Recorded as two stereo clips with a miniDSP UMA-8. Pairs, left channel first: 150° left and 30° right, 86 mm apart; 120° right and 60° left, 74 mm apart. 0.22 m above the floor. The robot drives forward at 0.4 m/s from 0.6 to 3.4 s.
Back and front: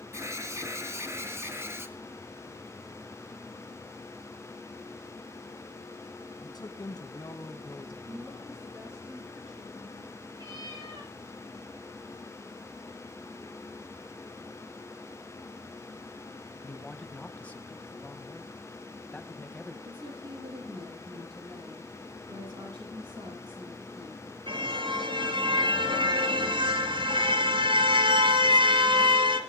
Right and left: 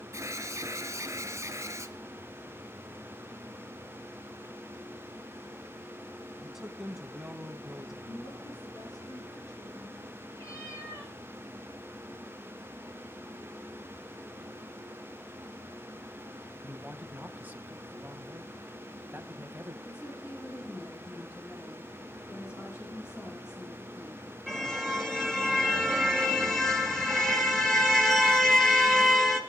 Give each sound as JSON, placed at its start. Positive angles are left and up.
{"t": 0.1, "sound": "an alarm", "azimuth_deg": 15, "distance_m": 3.0}
{"t": 6.4, "sound": "a woman speaking", "azimuth_deg": 145, "distance_m": 1.8}
{"t": 8.1, "sound": "a woman speaking", "azimuth_deg": -110, "distance_m": 4.0}
{"t": 10.4, "sound": "a cat meowing", "azimuth_deg": -70, "distance_m": 7.0}
{"t": 16.6, "sound": "a man speaking", "azimuth_deg": 95, "distance_m": 1.5}
{"t": 19.9, "sound": "a woman speaking", "azimuth_deg": -70, "distance_m": 8.5}
{"t": 24.5, "sound": "a car horn", "azimuth_deg": -35, "distance_m": 2.5}